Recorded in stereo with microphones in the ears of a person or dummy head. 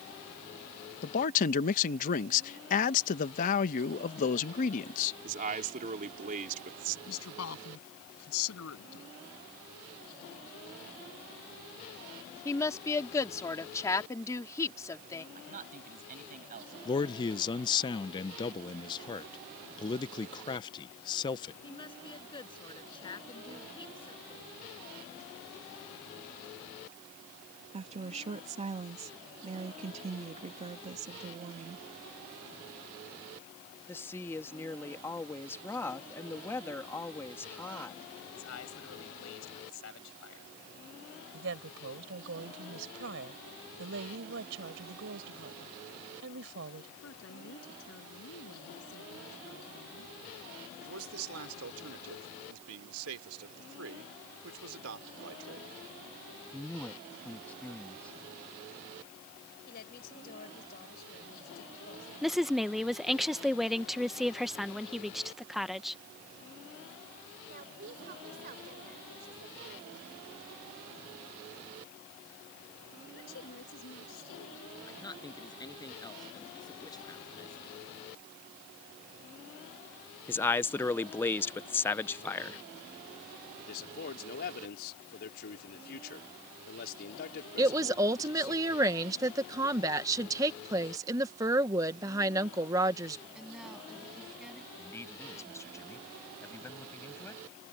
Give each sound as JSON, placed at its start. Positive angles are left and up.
{"t": 1.0, "sound": "a man speaking", "side_deg": 45}
{"t": 5.2, "sound": "a man speaking", "side_deg": -45}
{"t": 7.1, "sound": "a man speaking", "side_deg": 90}
{"t": 12.4, "sound": "a woman speaking", "side_deg": 15}
{"t": 15.3, "sound": "a man speaking", "side_deg": -45}
{"t": 16.9, "sound": "a man speaking", "side_deg": 25}
{"t": 21.6, "sound": "a woman speaking", "side_deg": 20}
{"t": 27.7, "sound": "a woman speaking", "side_deg": -35}
{"t": 33.9, "sound": "a woman speaking", "side_deg": 10}
{"t": 38.3, "sound": "a man speaking", "side_deg": 80}
{"t": 41.3, "sound": "a woman speaking", "side_deg": -70}
{"t": 47.0, "sound": "a woman speaking", "side_deg": 85}
{"t": 50.8, "sound": "a man speaking", "side_deg": -80}
{"t": 56.5, "sound": "a man speaking", "side_deg": 10}
{"t": 59.7, "sound": "a woman speaking", "side_deg": 55}
{"t": 62.2, "sound": "a woman speaking", "side_deg": -5}
{"t": 67.5, "sound": "a woman speaking", "side_deg": -55}
{"t": 73.1, "sound": "a woman speaking", "side_deg": 80}
{"t": 74.9, "sound": "a man speaking", "side_deg": 15}
{"t": 80.3, "sound": "a man speaking", "side_deg": 10}
{"t": 83.6, "sound": "a man speaking", "side_deg": 55}
{"t": 87.6, "sound": "a woman speaking", "side_deg": -15}
{"t": 93.3, "sound": "a woman speaking", "side_deg": 0}
{"t": 94.8, "sound": "a man speaking", "side_deg": 10}